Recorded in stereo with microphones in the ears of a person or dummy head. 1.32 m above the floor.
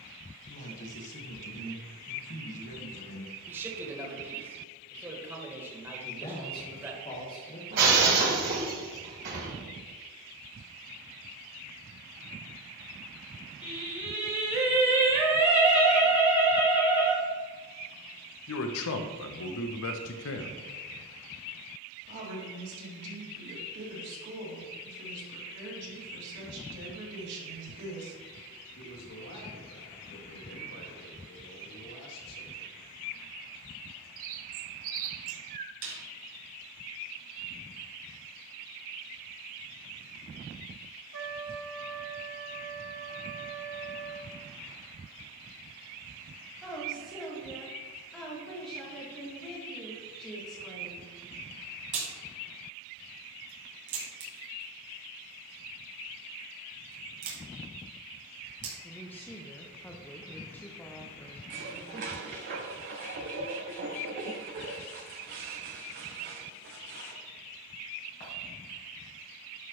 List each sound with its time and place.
0.5 s a man speaking: 45° left (ahead or behind), 1.7 m
3.5 s a man speaking: 15° right (ahead or behind), 1.6 m
6.0 s a man speaking: 30° left (ahead or behind), 1.6 m
7.7 s breaking glass: 65° right (ahead or behind), 3 m
13.6 s singing: 10° right (ahead or behind), 1.4 m
18.5 s a man speaking: 70° left (ahead or behind), 0.7 m
22.0 s a woman speaking: 70° right (ahead or behind), 3 m
28.8 s a man speaking: 85° left, 2 m
34.2 s a bird: 50° right (ahead or behind), 0.5 m
35.8 s a snare drum: 70° right (ahead or behind), 3 m
41.1 s a trumpet: 70° right (ahead or behind), 1.3 m
46.6 s a woman speaking: 5° left (ahead or behind), 1.8 m
51.9 s a crack: 70° right (ahead or behind), 2.5 m
58.8 s a woman speaking: 10° left (ahead or behind), 0.5 m
61.5 s dishes clattering: 45° right (ahead or behind), 0.9 m
68.2 s footsteps: 20° left (ahead or behind), 1.3 m